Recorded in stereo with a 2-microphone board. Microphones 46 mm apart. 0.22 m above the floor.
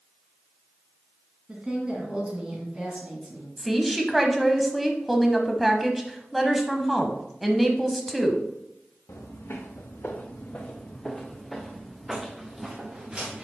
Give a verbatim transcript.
The thing that holds me and fascinates me. See, she cried joyously, holding up a package. Letters from home, and Naples too.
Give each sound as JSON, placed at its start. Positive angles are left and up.
{"t": 1.5, "sound": "a woman speaking", "side_deg": -20, "distance_m": 2.5}
{"t": 3.6, "sound": "a woman speaking", "side_deg": 0, "distance_m": 1.0}
{"t": 9.1, "sound": "footsteps", "side_deg": 65, "distance_m": 1.6}